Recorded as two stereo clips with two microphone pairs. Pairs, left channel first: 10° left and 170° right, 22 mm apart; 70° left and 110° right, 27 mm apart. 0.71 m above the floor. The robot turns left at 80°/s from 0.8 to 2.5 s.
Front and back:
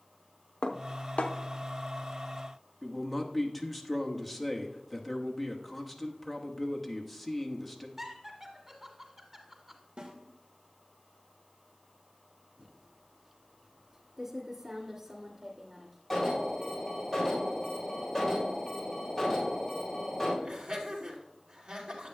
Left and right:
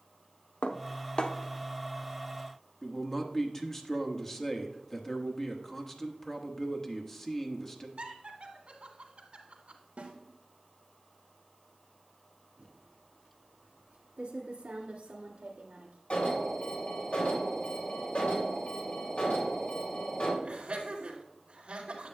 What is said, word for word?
It will not be too strong to say that there will be a constant probability of seeing the st- This is the sound of someone typing on a keyboard.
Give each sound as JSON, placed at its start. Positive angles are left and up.
{"t": 0.6, "sound": "dishes clattering", "azimuth_deg": 45, "distance_m": 0.6}
{"t": 2.8, "sound": "a man speaking", "azimuth_deg": 110, "distance_m": 1.0}
{"t": 8.0, "sound": "laughter", "azimuth_deg": -105, "distance_m": 1.7}
{"t": 10.0, "sound": "a snare drum", "azimuth_deg": -135, "distance_m": 2.5}
{"t": 12.6, "sound": "typing on a keyboard", "azimuth_deg": -105, "distance_m": 1.8}
{"t": 16.1, "sound": "an alarm", "azimuth_deg": 95, "distance_m": 2.5}
{"t": 20.4, "sound": "laughter", "azimuth_deg": -150, "distance_m": 2.5}